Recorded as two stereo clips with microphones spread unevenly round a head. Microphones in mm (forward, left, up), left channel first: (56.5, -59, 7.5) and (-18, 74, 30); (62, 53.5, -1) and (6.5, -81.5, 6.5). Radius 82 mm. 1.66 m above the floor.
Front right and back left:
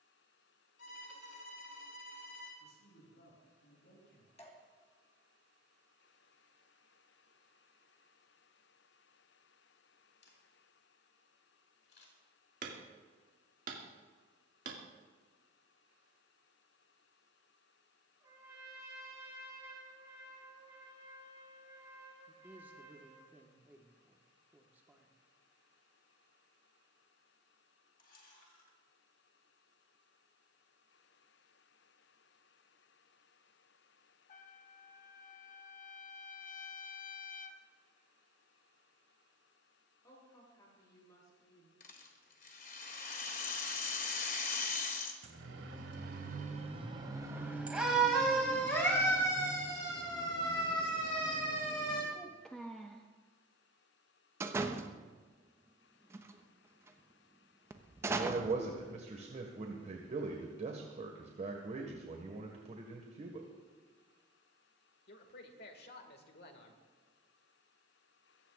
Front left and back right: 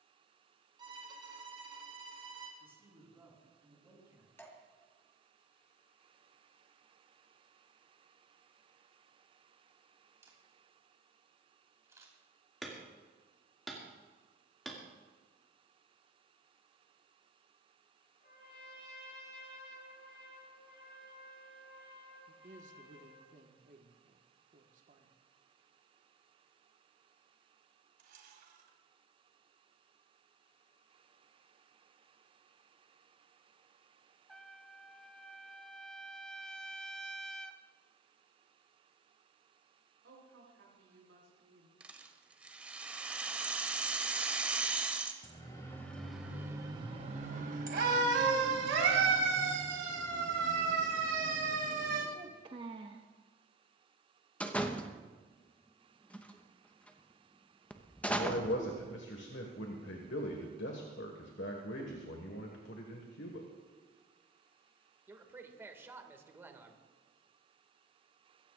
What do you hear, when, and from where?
0.8 s a violin: 55° right, 4.5 m
2.6 s a man speaking: 35° right, 8.5 m
4.4 s dripping: 5° right, 3 m
10.2 s a camera shutter: 40° right, 4.5 m
12.6 s hammering: 160° left, 2 m
18.2 s a trumpet: 50° left, 5.5 m
22.3 s a man speaking: 160° right, 1.4 m
28.0 s a camera shutter: 105° right, 3.5 m
34.3 s a trumpet: 20° right, 1.2 m
40.0 s a woman speaking: 130° right, 8 m
41.8 s a rattle: 35° right, 1.9 m
45.2 s a siren: 130° left, 2.5 m; by 52.0 s 120° right, 7 m
52.1 s a child speaking: 155° right, 1.2 m
54.4 s a door slam: 150° left, 0.8 m
58.1 s a man speaking: 70° left, 1.7 m
65.1 s a man speaking: 35° right, 2 m